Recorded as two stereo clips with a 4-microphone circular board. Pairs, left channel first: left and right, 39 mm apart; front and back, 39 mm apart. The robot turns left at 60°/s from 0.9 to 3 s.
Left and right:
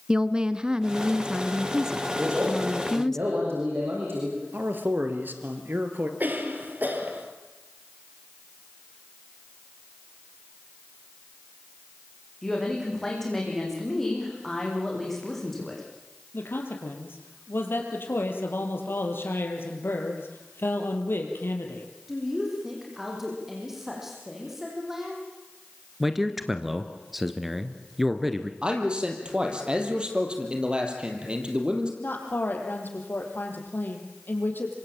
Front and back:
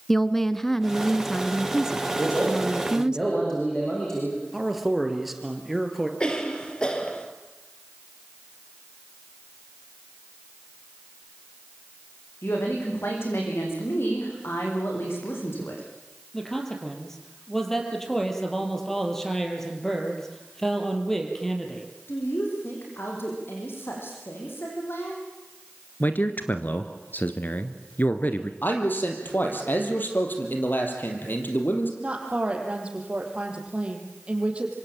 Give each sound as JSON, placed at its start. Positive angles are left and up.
{"t": 0.1, "sound": "a woman speaking", "azimuth_deg": -75, "distance_m": 1.2}
{"t": 2.2, "sound": "a man speaking", "azimuth_deg": -30, "distance_m": 8.0}
{"t": 4.5, "sound": "a man speaking", "azimuth_deg": -95, "distance_m": 3.0}
{"t": 6.2, "sound": "a cough", "azimuth_deg": -65, "distance_m": 3.5}
{"t": 12.4, "sound": "a woman speaking", "azimuth_deg": 5, "distance_m": 9.5}
{"t": 16.3, "sound": "a man speaking", "azimuth_deg": 80, "distance_m": 4.0}
{"t": 22.1, "sound": "a woman speaking", "azimuth_deg": -10, "distance_m": 6.5}
{"t": 26.0, "sound": "a man speaking", "azimuth_deg": -10, "distance_m": 1.9}
{"t": 28.6, "sound": "a man speaking", "azimuth_deg": -30, "distance_m": 4.5}
{"t": 32.0, "sound": "a woman speaking", "azimuth_deg": 120, "distance_m": 4.5}